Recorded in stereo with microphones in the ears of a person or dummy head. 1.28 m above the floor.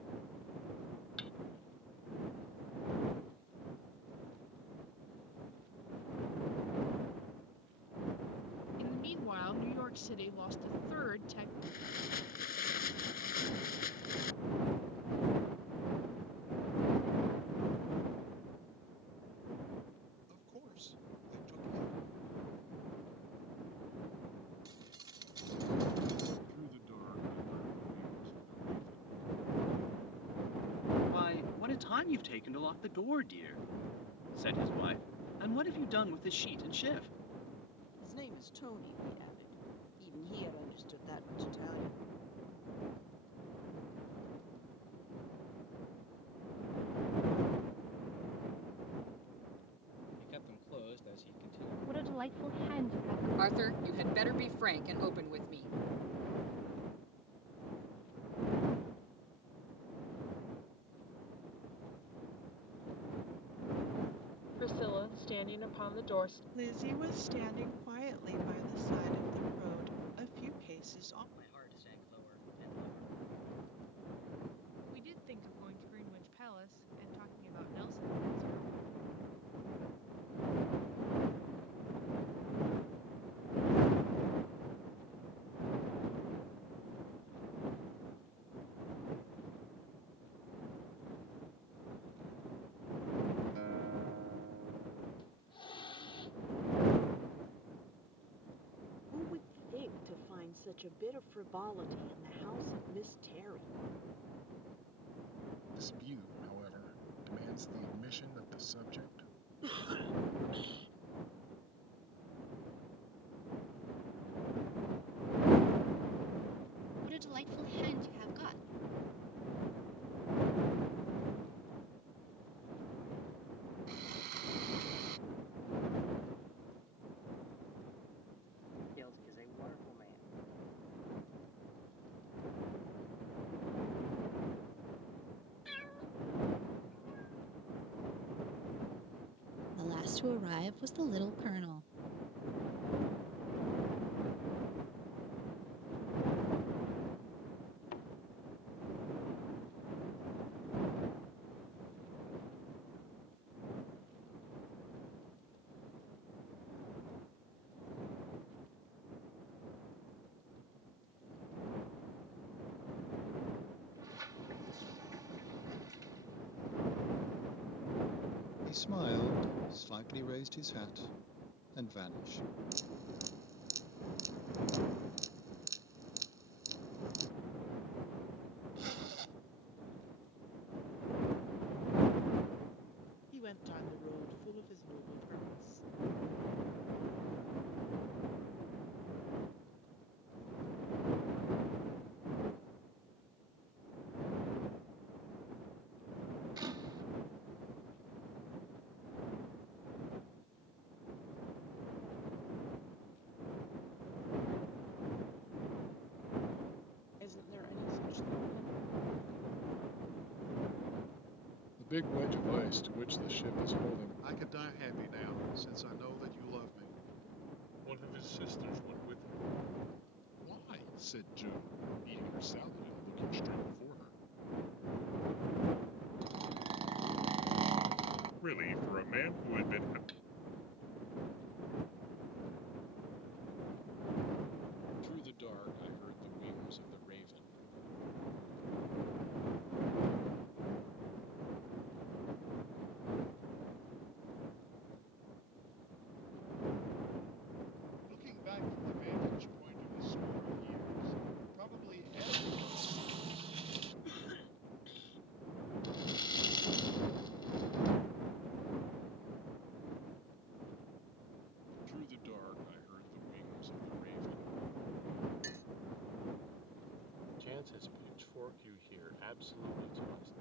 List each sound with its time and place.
1.2 s a thud: 5° left (ahead or behind)
8.8 s a woman speaking: 85° left
11.6 s tearing paper: 50° left (ahead or behind)
20.3 s a man speaking: 40° right (ahead or behind)
24.6 s cutlery clinking: 20° right (ahead or behind)
26.5 s a man speaking: 75° right (ahead or behind)
31.1 s a man speaking: 65° left (ahead or behind)
38.0 s a woman speaking: 25° left (ahead or behind)
50.2 s a man speaking: 40° left (ahead or behind)
51.9 s a woman speaking: 5° right (ahead or behind)
53.4 s a woman speaking: 70° right (ahead or behind)
64.6 s a woman speaking: 30° left (ahead or behind)
66.5 s a woman speaking: 70° right (ahead or behind)
71.3 s a man speaking: 65° left (ahead or behind)
74.9 s a woman speaking: 70° right (ahead or behind)
93.5 s a guitar: 80° right
95.2 s a hiss: 30° left (ahead or behind)
99.1 s a woman speaking: 10° right (ahead or behind)
105.8 s a man speaking: 70° right (ahead or behind)
109.6 s a cough: 20° right (ahead or behind)
117.0 s a woman speaking: 50° right (ahead or behind)
123.9 s sawing: 55° right (ahead or behind)
129.0 s a man speaking: 15° left (ahead or behind)
135.7 s a cat meowing: centre (ahead or behind)
139.8 s a woman speaking: 30° right (ahead or behind)
147.9 s a thud: 50° left (ahead or behind)
163.9 s a sliding door: 15° right (ahead or behind)
168.7 s a man speaking: 20° left (ahead or behind)
172.7 s dripping: 20° right (ahead or behind)
178.8 s a zipper: 60° right (ahead or behind)
183.3 s a woman speaking: 40° left (ahead or behind)
196.6 s a camera shutter: 20° right (ahead or behind)
207.2 s a woman speaking: 15° left (ahead or behind)
211.8 s a man speaking: 10° left (ahead or behind)
214.2 s a man speaking: 75° right (ahead or behind)
217.8 s a man speaking: 65° right (ahead or behind)
220.4 s a man speaking: 65° left (ahead or behind)
226.2 s a zipper: 35° right (ahead or behind)
228.4 s a man speaking: 55° left (ahead or behind)
230.1 s a thud: centre (ahead or behind)
235.0 s a man speaking: 30° left (ahead or behind)
248.1 s a man speaking: 50° right (ahead or behind)
252.1 s a sliding door: 30° right (ahead or behind)
254.0 s a cough: 85° left
255.8 s a rattle: 25° left (ahead or behind)
261.9 s a man speaking: 60° right (ahead or behind)
265.4 s a clink: 15° right (ahead or behind)
267.4 s a man speaking: 25° right (ahead or behind)